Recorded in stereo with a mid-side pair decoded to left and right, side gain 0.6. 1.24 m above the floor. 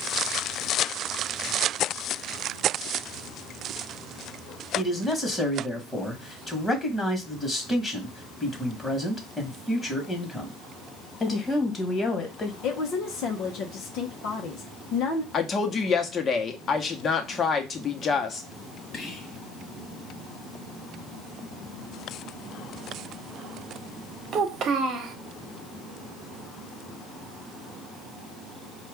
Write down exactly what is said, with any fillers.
It is necessary, therefore, to recognize the distinction between present and future income. And to whom do we owe it? The it was an assemblage of distinct bodies. None... I told you yesterday I should not try to be just. Papa.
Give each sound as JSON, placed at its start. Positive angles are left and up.
{"t": 4.8, "sound": "a man speaking", "azimuth_deg": 20, "distance_m": 1.4}
{"t": 11.2, "sound": "a woman speaking", "azimuth_deg": 30, "distance_m": 1.6}
{"t": 12.6, "sound": "a woman speaking", "azimuth_deg": 65, "distance_m": 0.8}
{"t": 15.3, "sound": "a woman speaking", "azimuth_deg": 35, "distance_m": 1.1}
{"t": 18.9, "sound": "whispering", "azimuth_deg": 35, "distance_m": 1.7}
{"t": 24.3, "sound": "a child speaking", "azimuth_deg": -50, "distance_m": 1.1}